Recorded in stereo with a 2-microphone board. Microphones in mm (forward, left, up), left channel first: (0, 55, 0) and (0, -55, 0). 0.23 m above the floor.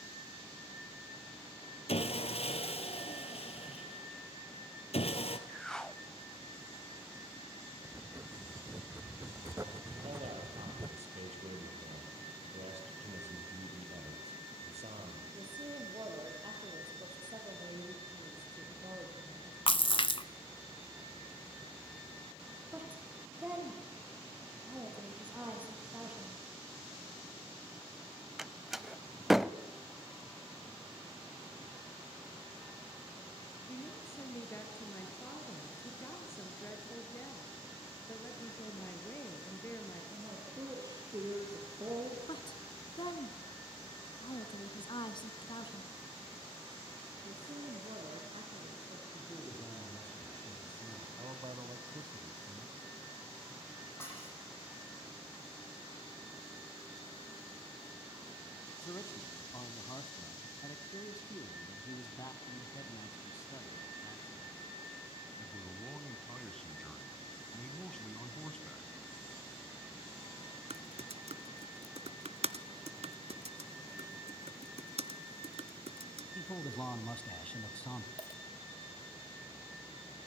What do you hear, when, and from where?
1.9 s sawing: 65° left (ahead or behind), 1.8 m
5.5 s a whoosh: 5° left (ahead or behind), 0.6 m
7.8 s writing: 25° right (ahead or behind), 1.0 m
9.9 s a man speaking: 80° right, 6 m
15.3 s a woman speaking: 45° right (ahead or behind), 6 m
19.7 s a splash: 55° left (ahead or behind), 0.6 m
22.7 s a woman speaking: 15° right (ahead or behind), 6.5 m
28.4 s a door slam: centre (ahead or behind), 0.7 m
33.7 s a woman speaking: 25° left (ahead or behind), 5 m
40.1 s a woman speaking: 30° right (ahead or behind), 5.5 m
42.3 s a woman speaking: 45° left (ahead or behind), 2.5 m
47.2 s a woman speaking: 60° right (ahead or behind), 3 m
49.1 s a man speaking: 15° left (ahead or behind), 5 m
51.2 s a man speaking: 40° right (ahead or behind), 1.3 m
54.0 s dishes clattering: 20° left (ahead or behind), 8.5 m
58.8 s a man speaking: 30° left (ahead or behind), 1.4 m
65.4 s a man speaking: 5° left (ahead or behind), 2 m
70.7 s typing on a keyboard: 70° right (ahead or behind), 0.7 m
76.3 s a man speaking: 10° left (ahead or behind), 1.5 m
78.2 s a dropped coin: 50° right (ahead or behind), 1.5 m